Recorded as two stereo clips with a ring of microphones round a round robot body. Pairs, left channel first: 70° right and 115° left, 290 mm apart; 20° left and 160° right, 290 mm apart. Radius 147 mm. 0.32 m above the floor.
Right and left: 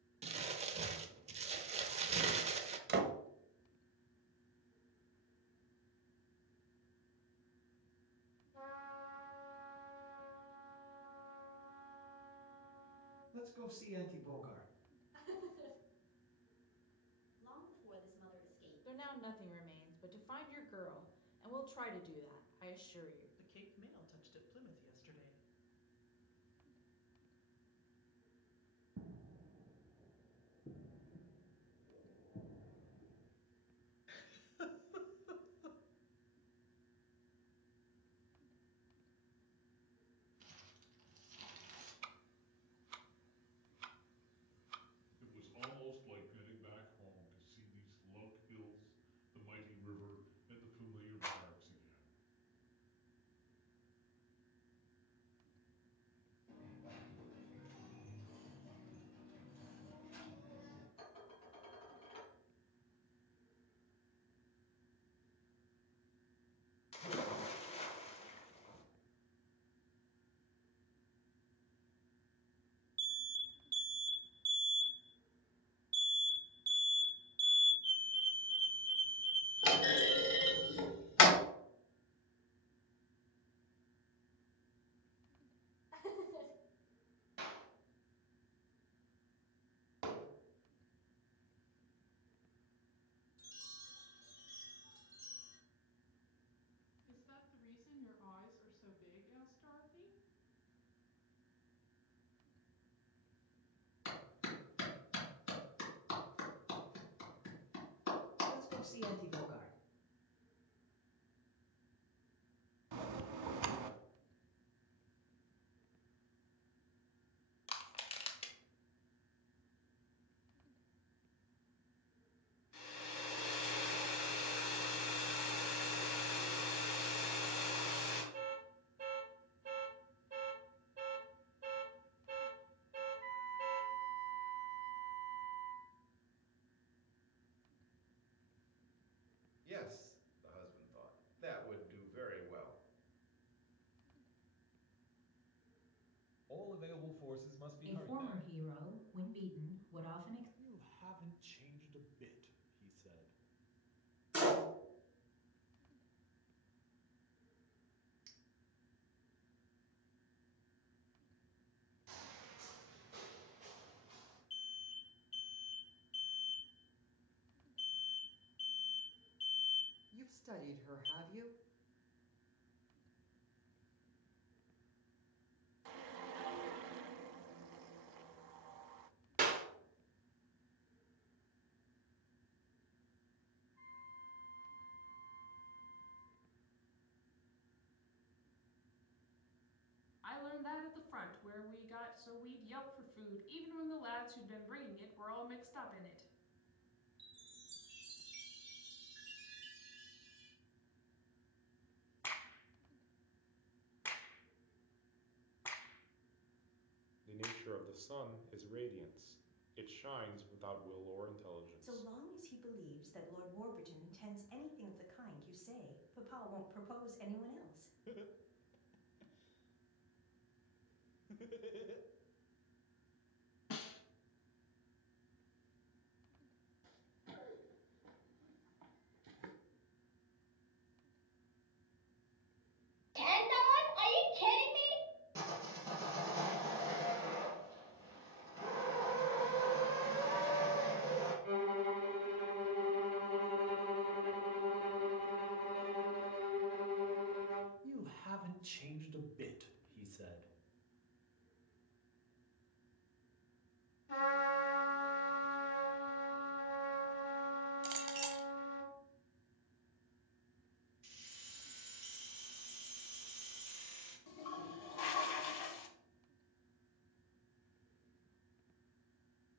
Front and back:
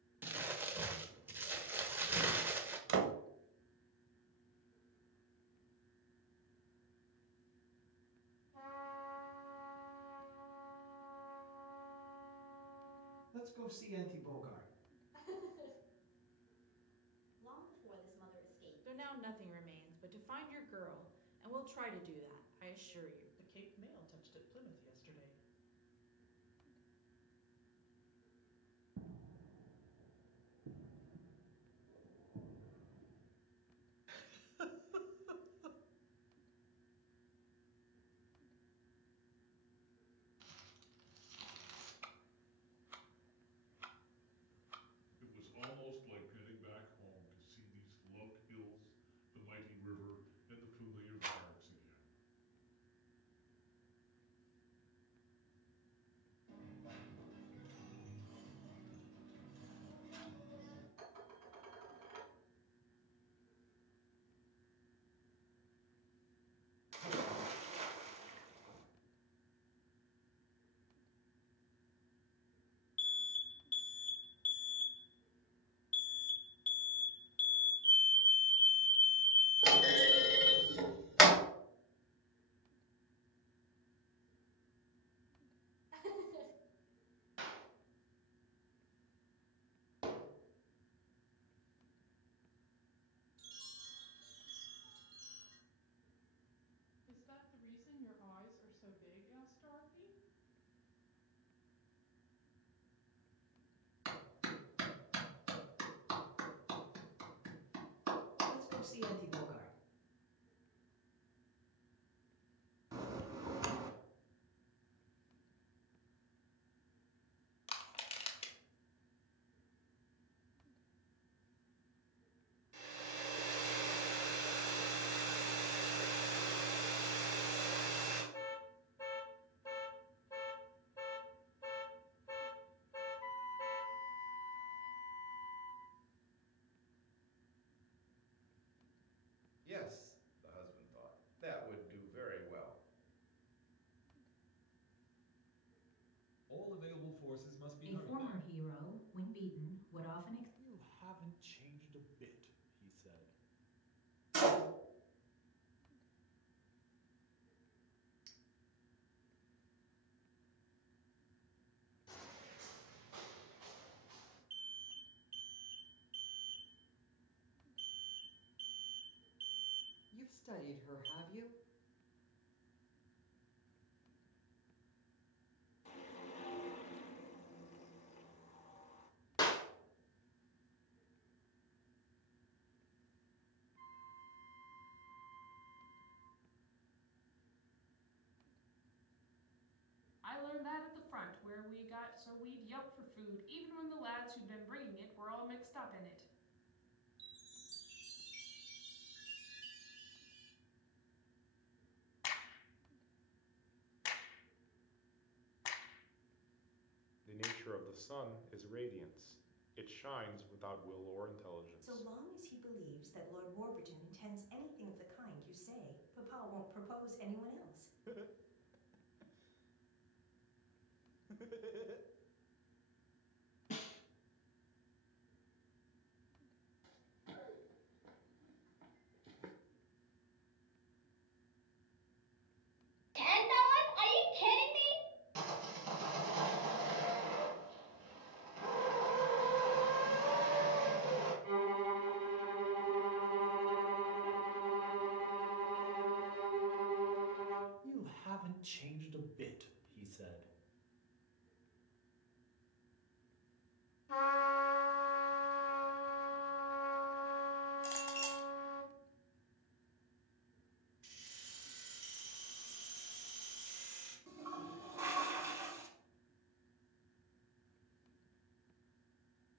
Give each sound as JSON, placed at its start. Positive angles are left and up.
{"t": 0.2, "sound": "crumpling", "azimuth_deg": 130, "distance_m": 0.8}
{"t": 2.9, "sound": "a door slam", "azimuth_deg": 165, "distance_m": 0.9}
{"t": 8.5, "sound": "a trumpet", "azimuth_deg": -175, "distance_m": 4.0}
{"t": 13.3, "sound": "a man speaking", "azimuth_deg": 170, "distance_m": 3.0}
{"t": 15.1, "sound": "laughter", "azimuth_deg": 95, "distance_m": 1.8}
{"t": 17.4, "sound": "a woman speaking", "azimuth_deg": -110, "distance_m": 2.5}
{"t": 18.9, "sound": "a woman speaking", "azimuth_deg": -125, "distance_m": 1.1}
{"t": 23.4, "sound": "a woman speaking", "azimuth_deg": -45, "distance_m": 1.2}
{"t": 29.0, "sound": "footsteps", "azimuth_deg": 160, "distance_m": 0.9}
{"t": 34.1, "sound": "a giggle", "azimuth_deg": -120, "distance_m": 0.7}
{"t": 40.4, "sound": "crumpling", "azimuth_deg": 175, "distance_m": 1.6}
{"t": 42.0, "sound": "ticking", "azimuth_deg": 120, "distance_m": 0.6}
{"t": 45.2, "sound": "a man speaking", "azimuth_deg": 180, "distance_m": 2.5}
{"t": 51.2, "sound": "a rattle", "azimuth_deg": -140, "distance_m": 1.3}
{"t": 56.5, "sound": "a dropped coin", "azimuth_deg": -155, "distance_m": 3.5}
{"t": 61.0, "sound": "dishes clattering", "azimuth_deg": -140, "distance_m": 2.5}
{"t": 66.9, "sound": "a splash", "azimuth_deg": -115, "distance_m": 1.0}
{"t": 73.0, "sound": "an alarm", "azimuth_deg": 50, "distance_m": 0.7}
{"t": 77.8, "sound": "a fire alarm", "azimuth_deg": -110, "distance_m": 3.0}
{"t": 79.6, "sound": "a clunk", "azimuth_deg": -70, "distance_m": 2.0}
{"t": 85.9, "sound": "laughter", "azimuth_deg": -140, "distance_m": 1.5}
{"t": 87.4, "sound": "a clap", "azimuth_deg": 165, "distance_m": 2.0}
{"t": 90.0, "sound": "hammering", "azimuth_deg": 130, "distance_m": 1.3}
{"t": 93.4, "sound": "a chime", "azimuth_deg": -165, "distance_m": 4.0}
{"t": 97.1, "sound": "a woman speaking", "azimuth_deg": -55, "distance_m": 1.4}
{"t": 104.0, "sound": "a clap", "azimuth_deg": -115, "distance_m": 3.0}
{"t": 108.5, "sound": "a man speaking", "azimuth_deg": -140, "distance_m": 1.5}
{"t": 112.9, "sound": "a bell", "azimuth_deg": 125, "distance_m": 0.9}
{"t": 117.7, "sound": "crushing", "azimuth_deg": -20, "distance_m": 1.0}
{"t": 122.7, "sound": "a hair dryer", "azimuth_deg": -90, "distance_m": 2.5}
{"t": 128.3, "sound": "an alarm", "azimuth_deg": 95, "distance_m": 1.4}
{"t": 133.2, "sound": "a flute", "azimuth_deg": 55, "distance_m": 0.7}
{"t": 139.7, "sound": "a man speaking", "azimuth_deg": 155, "distance_m": 1.7}
{"t": 146.5, "sound": "a man speaking", "azimuth_deg": 10, "distance_m": 1.3}
{"t": 147.8, "sound": "a woman speaking", "azimuth_deg": 50, "distance_m": 1.2}
{"t": 150.6, "sound": "a man speaking", "azimuth_deg": 155, "distance_m": 1.0}
{"t": 154.3, "sound": "a door slam", "azimuth_deg": -165, "distance_m": 3.5}
{"t": 158.3, "sound": "a clink", "azimuth_deg": 160, "distance_m": 1.4}
{"t": 162.1, "sound": "footsteps", "azimuth_deg": 95, "distance_m": 0.8}
{"t": 164.5, "sound": "an alarm", "azimuth_deg": -105, "distance_m": 1.4}
{"t": 170.1, "sound": "a woman speaking", "azimuth_deg": 55, "distance_m": 0.8}
{"t": 175.8, "sound": "a whoosh", "azimuth_deg": 90, "distance_m": 0.5}
{"t": 179.4, "sound": "a clap", "azimuth_deg": 85, "distance_m": 1.2}
{"t": 183.8, "sound": "a flute", "azimuth_deg": -165, "distance_m": 2.0}
{"t": 190.2, "sound": "a woman speaking", "azimuth_deg": -70, "distance_m": 2.5}
{"t": 197.2, "sound": "a chime", "azimuth_deg": 170, "distance_m": 3.5}
{"t": 202.2, "sound": "a crack", "azimuth_deg": 15, "distance_m": 0.7}
{"t": 207.3, "sound": "a man speaking", "azimuth_deg": 100, "distance_m": 0.8}
{"t": 211.8, "sound": "a woman speaking", "azimuth_deg": -155, "distance_m": 2.5}
{"t": 218.1, "sound": "laughter", "azimuth_deg": -90, "distance_m": 0.9}
{"t": 223.7, "sound": "a snare drum", "azimuth_deg": -45, "distance_m": 1.1}
{"t": 226.8, "sound": "running footsteps", "azimuth_deg": 180, "distance_m": 2.5}
{"t": 233.2, "sound": "a shout", "azimuth_deg": -170, "distance_m": 3.0}
{"t": 235.3, "sound": "sawing", "azimuth_deg": -170, "distance_m": 3.0}
{"t": 241.4, "sound": "a violin", "azimuth_deg": -155, "distance_m": 3.0}
{"t": 247.8, "sound": "a man speaking", "azimuth_deg": 150, "distance_m": 1.3}
{"t": 254.1, "sound": "a trumpet", "azimuth_deg": -20, "distance_m": 1.6}
{"t": 257.8, "sound": "a clink", "azimuth_deg": 105, "distance_m": 1.3}
{"t": 261.0, "sound": "keys jangling", "azimuth_deg": -175, "distance_m": 4.0}
{"t": 264.3, "sound": "a toilet flushing", "azimuth_deg": -75, "distance_m": 1.0}